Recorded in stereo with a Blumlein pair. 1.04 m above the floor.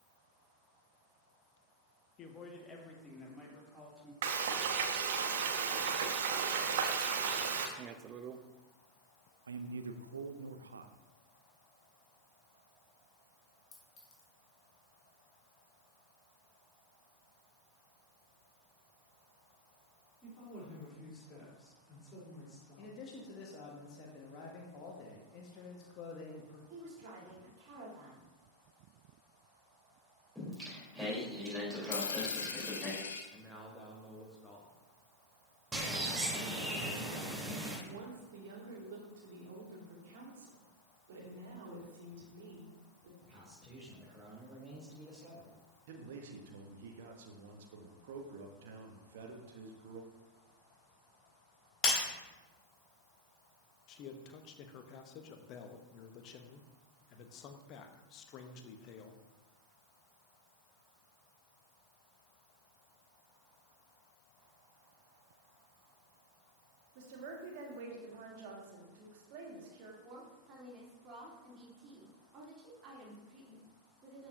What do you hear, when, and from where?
2.2 s a man speaking: 30° left, 1.1 m; by 4.1 s 5° left, 3.5 m
4.2 s frying: 55° right, 0.8 m
7.8 s a man speaking: 30° right, 0.6 m
9.5 s a man speaking: 70° right, 0.6 m
13.7 s a clink: 35° left, 3 m
20.2 s a woman speaking: 25° left, 4 m
22.8 s a man speaking: 35° left, 1.4 m
26.7 s a woman speaking: 45° right, 3 m
30.4 s singing: straight ahead, 3.5 m
31.9 s a dropped coin: 65° left, 1.0 m
33.3 s a man speaking: 10° left, 1.1 m
35.7 s a bird: 10° right, 3 m
37.9 s a woman speaking: 55° right, 2.5 m
43.2 s a man speaking: 5° right, 3 m
45.9 s a man speaking: 55° right, 1.0 m
51.8 s breaking glass: 30° left, 4 m
53.9 s a man speaking: 40° left, 0.9 m
67.0 s a woman speaking: 50° right, 1.9 m
70.0 s a woman speaking: 25° right, 3.5 m